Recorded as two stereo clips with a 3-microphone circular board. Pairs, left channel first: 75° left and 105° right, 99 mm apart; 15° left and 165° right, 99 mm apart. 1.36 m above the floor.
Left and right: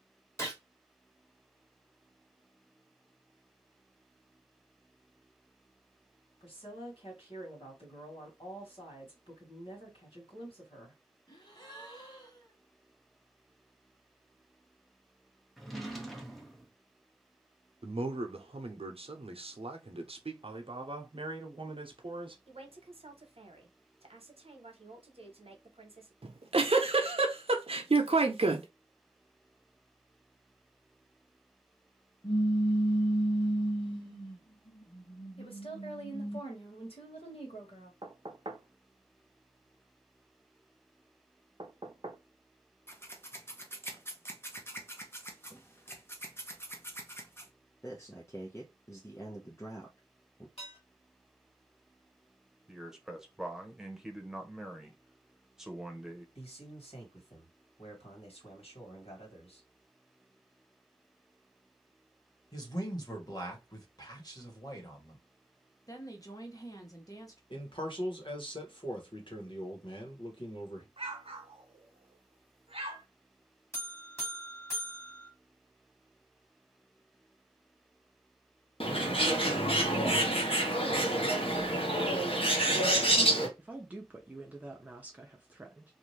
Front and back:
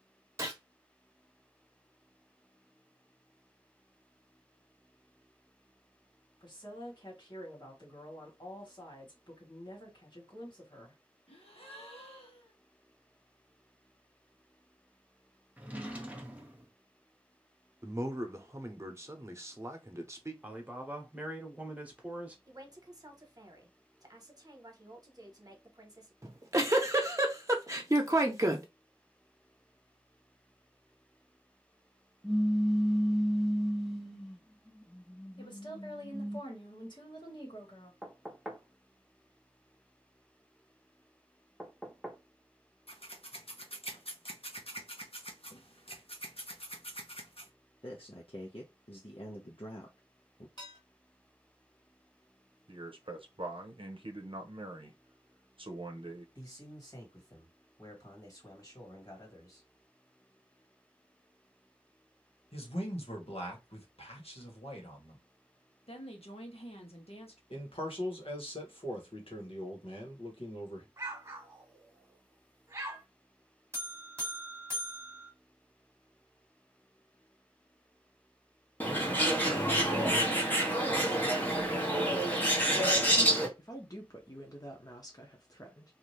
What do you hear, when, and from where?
0.4 s a gunshot: 135° left, 1.0 m
6.4 s a woman speaking: 55° left, 1.6 m
11.3 s a gasp: 30° left, 1.0 m
15.6 s a drawer: 160° left, 0.7 m
17.8 s a man speaking: 105° right, 0.7 m
20.4 s a man speaking: 90° right, 0.9 m
22.5 s a man speaking: 115° right, 0.9 m
26.2 s a giggle: 110° right, 0.7 m
32.2 s a pop: 105° left, 0.8 m
35.4 s a woman speaking: 55° left, 1.5 m
38.0 s knocking: 85° right, 0.7 m
42.9 s scissors: 10° left, 0.7 m
47.8 s a man speaking: 15° left, 0.7 m
50.6 s dishes clattering: 60° left, 1.7 m
52.7 s a man speaking: 170° left, 0.7 m
56.4 s a man speaking: 65° left, 1.8 m
62.5 s a man speaking: 25° left, 1.3 m
65.9 s a woman speaking: 20° left, 0.9 m
67.5 s a man speaking: 40° left, 1.2 m
71.0 s an explosion: 105° right, 1.1 m
73.7 s a buzzer: 135° left, 1.5 m
78.8 s a bird: 85° left, 1.0 m
83.6 s a woman speaking: 30° right, 0.7 m